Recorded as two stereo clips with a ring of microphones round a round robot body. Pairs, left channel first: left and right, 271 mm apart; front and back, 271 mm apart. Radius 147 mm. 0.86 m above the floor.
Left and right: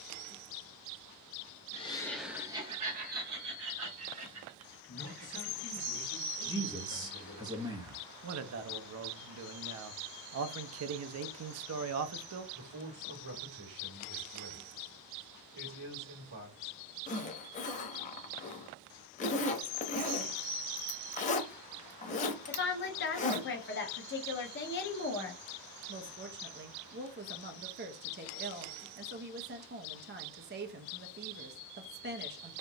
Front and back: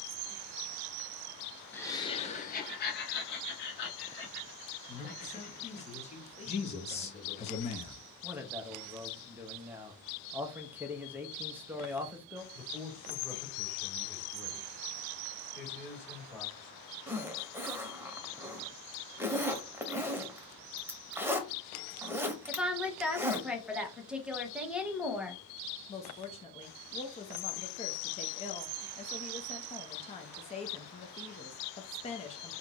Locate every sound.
1.7 s laughter: 75° left, 0.8 m; by 5.9 s 55° right, 3 m
4.9 s a man speaking: 65° left, 1.6 m
6.5 s a man speaking: 35° right, 1.0 m
8.2 s a man speaking: 100° right, 0.6 m
12.5 s a man speaking: 80° right, 2 m
17.1 s a zipper: 110° left, 0.6 m
22.5 s a woman speaking: 95° left, 0.9 m
25.9 s a woman speaking: 60° right, 0.6 m